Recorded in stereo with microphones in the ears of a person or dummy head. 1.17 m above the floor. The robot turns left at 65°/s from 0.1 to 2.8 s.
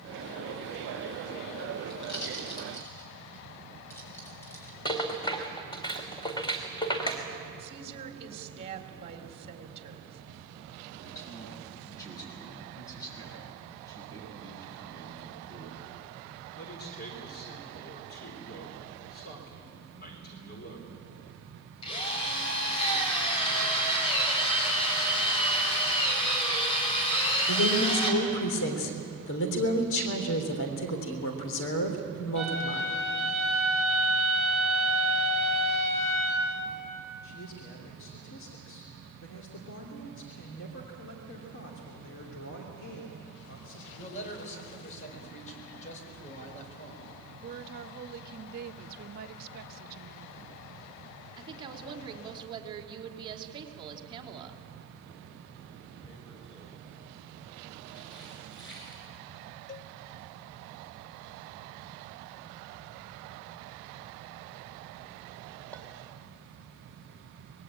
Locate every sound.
1.9 s a pop: 70° left (ahead or behind), 6 m; by 4.8 s 15° left (ahead or behind), 6 m
4.8 s a rattle: 20° left (ahead or behind), 2.5 m
7.6 s a woman speaking: 35° right (ahead or behind), 3.5 m
10.9 s a man speaking: 20° left (ahead or behind), 8.5 m
16.6 s a man speaking: 50° left (ahead or behind), 4 m
21.8 s a drill: 35° left (ahead or behind), 4.5 m
27.5 s a woman speaking: 75° left (ahead or behind), 3 m
32.4 s a flute: 5° left (ahead or behind), 8 m
37.2 s a man speaking: 65° left (ahead or behind), 2.5 m
43.9 s a man speaking: 45° left (ahead or behind), 4.5 m
47.4 s a woman speaking: 45° right (ahead or behind), 1.4 m
51.4 s a woman speaking: 25° right (ahead or behind), 2.5 m
56.0 s tearing paper: 20° left (ahead or behind), 6 m
59.7 s a cowbell: 40° left (ahead or behind), 0.5 m
65.7 s a clink: 10° left (ahead or behind), 3.5 m